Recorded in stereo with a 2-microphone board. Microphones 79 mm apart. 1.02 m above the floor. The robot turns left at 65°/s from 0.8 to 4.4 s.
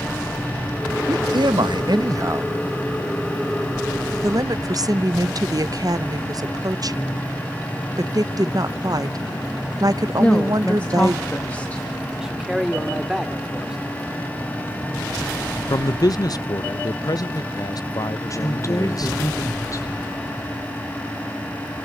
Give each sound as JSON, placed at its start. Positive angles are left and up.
{"t": 1.1, "sound": "a man speaking", "azimuth_deg": -55, "distance_m": 1.1}
{"t": 4.2, "sound": "a woman speaking", "side_deg": -45, "distance_m": 0.9}
{"t": 10.2, "sound": "a woman speaking", "side_deg": 15, "distance_m": 1.6}
{"t": 12.2, "sound": "a man speaking", "side_deg": -5, "distance_m": 2.5}
{"t": 15.7, "sound": "a man speaking", "side_deg": 50, "distance_m": 0.7}
{"t": 18.3, "sound": "a woman speaking", "side_deg": 40, "distance_m": 3.5}